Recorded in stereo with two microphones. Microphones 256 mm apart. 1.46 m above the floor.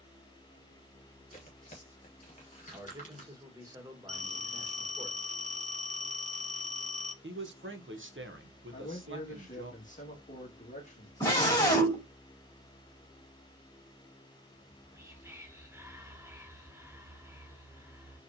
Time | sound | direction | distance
1.3 | tearing paper | 30° left (ahead or behind) | 1.1 m
2.7 | a man speaking | 15° right (ahead or behind) | 1.3 m
4.1 | a phone ringing | 25° right (ahead or behind) | 0.7 m
7.2 | a man speaking | 50° right (ahead or behind) | 0.8 m
8.7 | a man speaking | 30° left (ahead or behind) | 1.6 m
11.2 | a scream | 15° left (ahead or behind) | 2.5 m
14.6 | whispering | 10° right (ahead or behind) | 1.4 m